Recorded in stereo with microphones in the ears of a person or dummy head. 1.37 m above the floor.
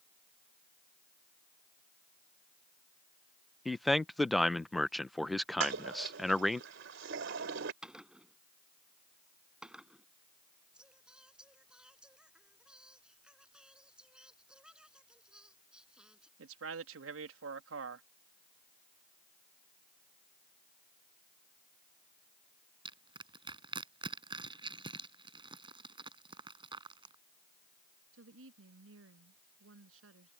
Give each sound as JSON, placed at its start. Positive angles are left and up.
{"t": 3.6, "sound": "a man speaking", "side_deg": 10}
{"t": 5.6, "sound": "a toilet flushing", "side_deg": -60}
{"t": 7.8, "sound": "a gunshot", "side_deg": 0}
{"t": 10.7, "sound": "singing", "side_deg": -10}
{"t": 16.4, "sound": "a man speaking", "side_deg": -85}
{"t": 22.9, "sound": "crushing", "side_deg": -20}
{"t": 28.1, "sound": "a woman speaking", "side_deg": -85}